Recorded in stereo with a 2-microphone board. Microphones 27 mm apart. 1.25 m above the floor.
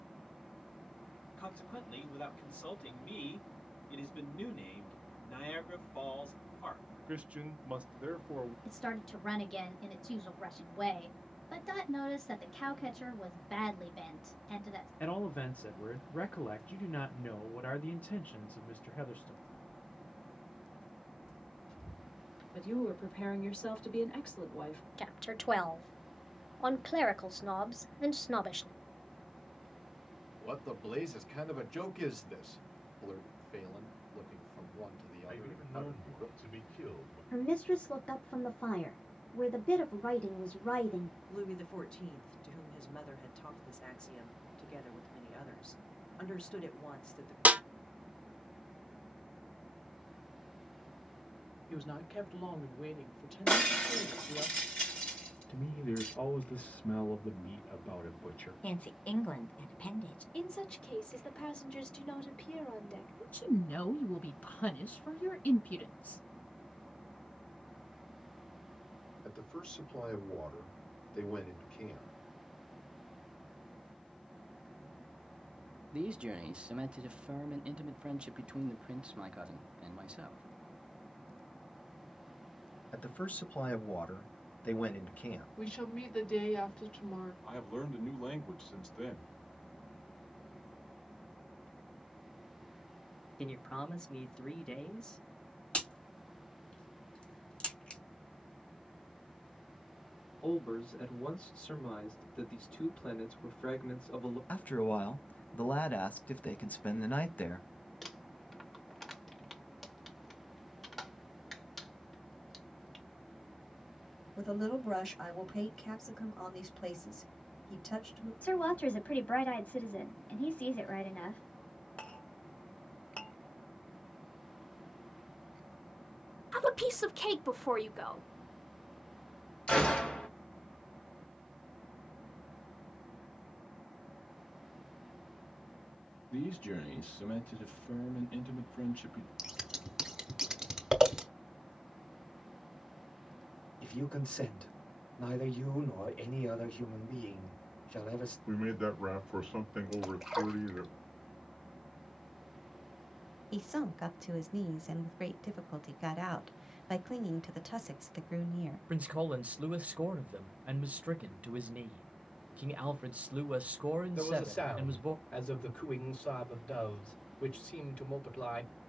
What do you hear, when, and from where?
1.4 s a man speaking: 55° left (ahead or behind), 2.5 m
7.0 s a man speaking: 50° right (ahead or behind), 0.7 m
8.7 s a woman speaking: 5° left (ahead or behind), 0.9 m
15.0 s a man speaking: 65° left (ahead or behind), 0.5 m
19.4 s footsteps: 50° left (ahead or behind), 4 m; by 22.4 s 15° left (ahead or behind), 2 m
22.5 s a woman speaking: 40° left (ahead or behind), 3 m
25.0 s a woman speaking: 10° left (ahead or behind), 0.6 m
30.4 s a man speaking: 5° left (ahead or behind), 1.1 m
35.3 s a man speaking: 50° left (ahead or behind), 3.5 m
37.3 s a woman speaking: 40° left (ahead or behind), 0.8 m
41.3 s a woman speaking: 30° left (ahead or behind), 1.2 m
47.5 s a snare drum: 65° right (ahead or behind), 0.6 m
51.7 s a woman speaking: 10° left (ahead or behind), 1.4 m
53.5 s breaking glass: 35° left (ahead or behind), 3.5 m
55.5 s a man speaking: 65° left (ahead or behind), 1.7 m
58.6 s a woman speaking: 50° left (ahead or behind), 0.9 m
60.3 s a woman speaking: 30° left (ahead or behind), 2.0 m
63.2 s a woman speaking: 75° left (ahead or behind), 1.2 m
69.2 s a man speaking: 30° left (ahead or behind), 1.7 m
75.9 s a man speaking: 40° right (ahead or behind), 0.6 m
82.9 s a man speaking: 60° left (ahead or behind), 1.1 m
85.6 s a woman speaking: 40° left (ahead or behind), 1.7 m
87.4 s a man speaking: 15° left (ahead or behind), 2 m
93.4 s a man speaking: 25° left (ahead or behind), 1.1 m
95.7 s a crack: 40° left (ahead or behind), 1.7 m
100.4 s a man speaking: 45° left (ahead or behind), 3 m
104.5 s a man speaking: 65° left (ahead or behind), 0.7 m
108.0 s crumpling: 5° left (ahead or behind), 0.9 m
114.4 s a woman speaking: 10° left (ahead or behind), 1.7 m
118.4 s a woman speaking: 60° left (ahead or behind), 1.4 m
122.0 s a clink: 40° left (ahead or behind), 1.3 m
126.5 s a woman speaking: centre (ahead or behind), 0.5 m
129.7 s a gunshot: 40° left (ahead or behind), 1.8 m
136.3 s a man speaking: 60° left (ahead or behind), 1.9 m
139.4 s scissors: 20° right (ahead or behind), 1.0 m
143.8 s a man speaking: 40° left (ahead or behind), 2 m
148.5 s a man speaking: 25° right (ahead or behind), 1.2 m
149.9 s a splash: 15° right (ahead or behind), 1.2 m
153.5 s a woman speaking: 5° right (ahead or behind), 0.7 m
158.9 s a man speaking: 55° right (ahead or behind), 0.7 m
164.2 s a man speaking: 55° left (ahead or behind), 3.5 m